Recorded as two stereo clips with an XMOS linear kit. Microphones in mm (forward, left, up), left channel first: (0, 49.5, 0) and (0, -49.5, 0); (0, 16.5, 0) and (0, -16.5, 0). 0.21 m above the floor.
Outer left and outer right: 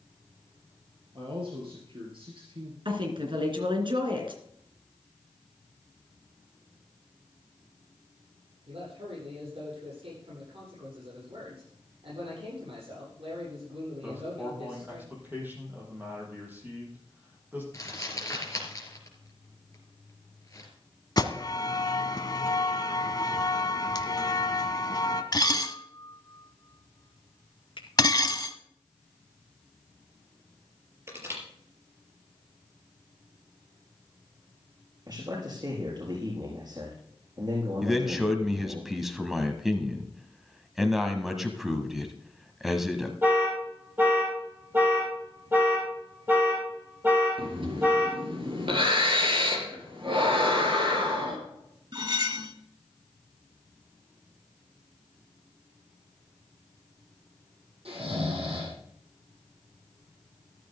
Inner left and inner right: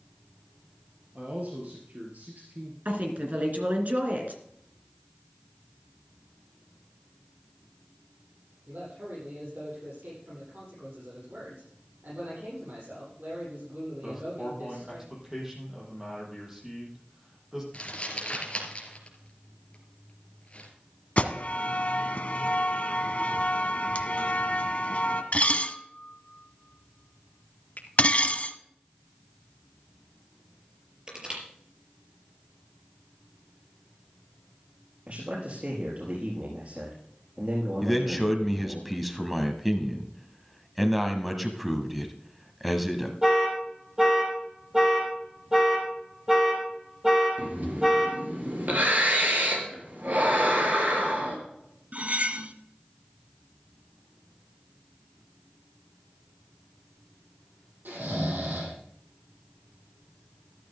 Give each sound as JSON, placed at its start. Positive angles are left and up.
{"t": 1.1, "sound": "a man speaking", "side_deg": -65, "distance_m": 4.0}
{"t": 2.9, "sound": "a woman speaking", "side_deg": -60, "distance_m": 2.5}
{"t": 8.7, "sound": "a man speaking", "side_deg": -75, "distance_m": 8.5}
{"t": 14.0, "sound": "a man speaking", "side_deg": -20, "distance_m": 6.0}
{"t": 17.7, "sound": "crumpling", "side_deg": 35, "distance_m": 3.5}
{"t": 21.2, "sound": "an alarm", "side_deg": 45, "distance_m": 1.3}
{"t": 25.3, "sound": "dishes clattering", "side_deg": 45, "distance_m": 0.9}
{"t": 27.8, "sound": "a finger snap", "side_deg": 65, "distance_m": 2.0}
{"t": 31.1, "sound": "crushing", "side_deg": -25, "distance_m": 5.5}
{"t": 35.1, "sound": "a man speaking", "side_deg": -45, "distance_m": 4.5}
{"t": 37.8, "sound": "a man speaking", "side_deg": -5, "distance_m": 1.3}
{"t": 43.2, "sound": "an alarm", "side_deg": -20, "distance_m": 6.5}
{"t": 47.4, "sound": "breathing", "side_deg": -65, "distance_m": 4.5}
{"t": 51.9, "sound": "cutlery clinking", "side_deg": -50, "distance_m": 0.8}
{"t": 57.9, "sound": "snoring", "side_deg": -80, "distance_m": 7.0}